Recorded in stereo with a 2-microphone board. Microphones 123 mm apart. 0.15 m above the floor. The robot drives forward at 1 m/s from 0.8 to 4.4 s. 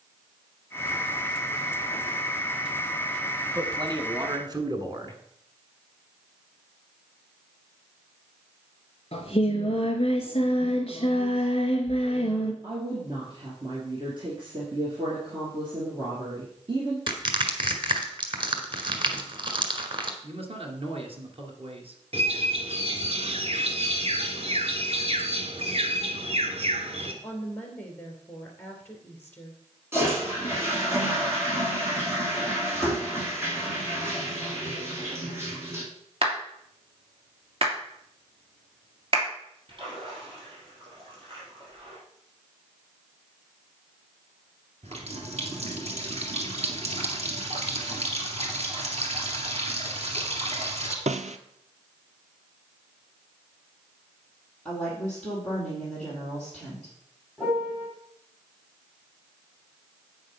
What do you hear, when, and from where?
3.5 s a man speaking: 30° right (ahead or behind), 1.6 m; by 5.2 s 35° right (ahead or behind), 1.4 m
9.1 s singing: 50° left (ahead or behind), 3 m
12.6 s a woman speaking: 45° right (ahead or behind), 3 m
17.1 s crushing: 45° right (ahead or behind), 1.5 m
20.2 s a man speaking: 55° right (ahead or behind), 1.9 m
22.1 s a bird: 55° right (ahead or behind), 1.3 m
27.2 s a woman speaking: 15° left (ahead or behind), 2.5 m
29.9 s a toilet flushing: 20° right (ahead or behind), 3.5 m
36.2 s a clap: 50° right (ahead or behind), 3 m
39.7 s a splash: 50° right (ahead or behind), 4.5 m
44.8 s a running tap: 60° right (ahead or behind), 1.9 m
51.1 s a snare drum: 80° right, 0.6 m
54.6 s a woman speaking: centre (ahead or behind), 4.5 m
57.4 s a piano: 5° right (ahead or behind), 5.5 m